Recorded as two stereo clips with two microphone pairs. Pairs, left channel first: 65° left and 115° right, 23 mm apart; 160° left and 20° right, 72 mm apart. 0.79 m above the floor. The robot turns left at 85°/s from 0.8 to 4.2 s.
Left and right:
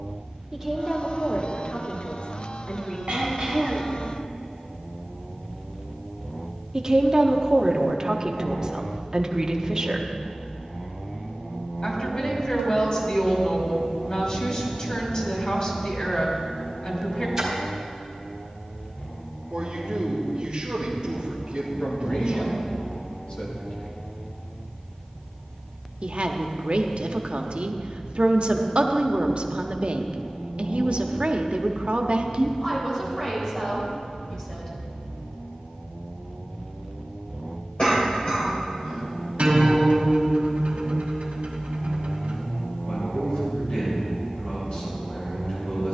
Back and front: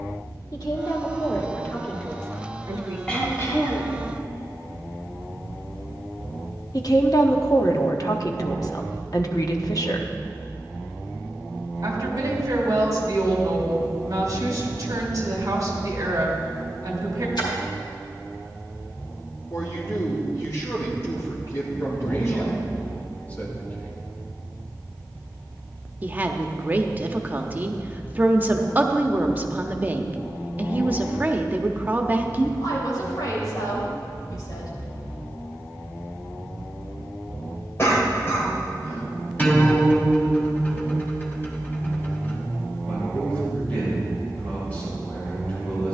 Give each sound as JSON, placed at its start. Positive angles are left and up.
{"t": 0.5, "sound": "a woman speaking", "azimuth_deg": 155, "distance_m": 1.9}
{"t": 3.1, "sound": "throat clearing", "azimuth_deg": -130, "distance_m": 1.7}
{"t": 6.7, "sound": "a woman speaking", "azimuth_deg": 180, "distance_m": 1.1}
{"t": 11.8, "sound": "a woman speaking", "azimuth_deg": 20, "distance_m": 2.5}
{"t": 17.4, "sound": "a splash", "azimuth_deg": 170, "distance_m": 3.5}
{"t": 19.5, "sound": "a man speaking", "azimuth_deg": -165, "distance_m": 1.6}
{"t": 21.8, "sound": "a man speaking", "azimuth_deg": 90, "distance_m": 3.0}
{"t": 26.0, "sound": "a woman speaking", "azimuth_deg": -90, "distance_m": 0.9}
{"t": 32.6, "sound": "a woman speaking", "azimuth_deg": 125, "distance_m": 4.0}
{"t": 37.8, "sound": "a cough", "azimuth_deg": 100, "distance_m": 4.0}
{"t": 39.4, "sound": "a guitar", "azimuth_deg": -140, "distance_m": 2.0}
{"t": 42.9, "sound": "a man speaking", "azimuth_deg": 85, "distance_m": 4.5}